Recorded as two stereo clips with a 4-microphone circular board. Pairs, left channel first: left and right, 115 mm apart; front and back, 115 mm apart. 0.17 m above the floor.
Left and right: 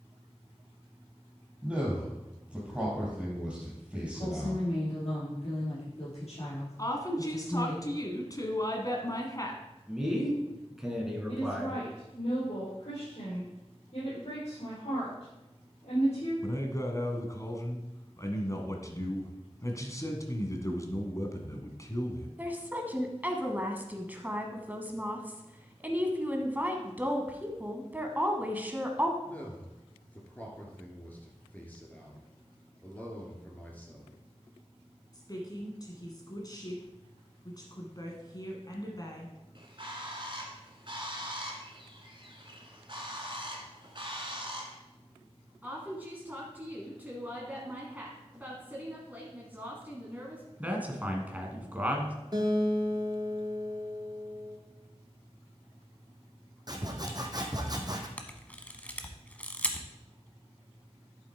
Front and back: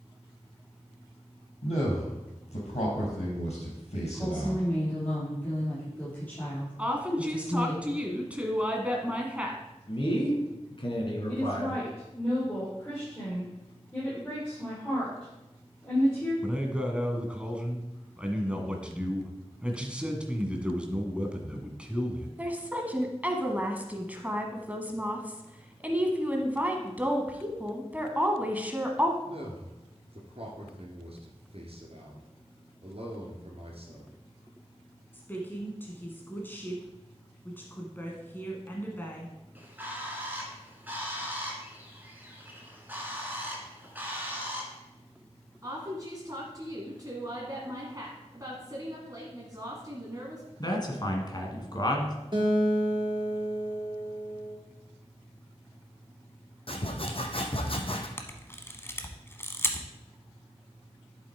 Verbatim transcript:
No, the proper thing was to face it Coulson out. remained alone, feeling like a guilty child. Often she's talked to you, too, I bet my hat. Me? Kennedy replied. It is right, noble, Christian, yet it breaks my heart. And the tears... When I got out of the cauldron, I knew not what to do, and she said to me that there was no weapon that would kill me. There's such an everlasting tribe of those moths, and if you invite dull people, they're always sure all... No, the proper thing was to face it out, alone for myself. Speaking to his good ship, which could both hear and obey, often she's talked to you, too, I bet my hat, about sitting up late and exhausting the nervous... That's a fine cat you've got.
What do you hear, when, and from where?
1.6 s a man speaking: 5° right, 3.5 m
4.1 s a woman speaking: 75° left, 5 m
6.8 s a woman speaking: 110° left, 1.3 m
9.9 s a man speaking: 5° right, 2.5 m
11.3 s a woman speaking: 75° left, 5.5 m
16.4 s a man speaking: 110° left, 1.3 m
22.4 s a woman speaking: 135° right, 1.1 m
29.2 s a man speaking: 165° left, 2.5 m
35.1 s a woman speaking: 65° left, 1.4 m
39.5 s a bird: 110° right, 1.7 m
45.6 s a woman speaking: 155° right, 1.4 m
50.6 s a man speaking: 20° right, 1.6 m
52.3 s a guitar: 140° right, 2.5 m
56.7 s sawing: 35° right, 1.4 m
58.2 s a camera shutter: 30° left, 0.9 m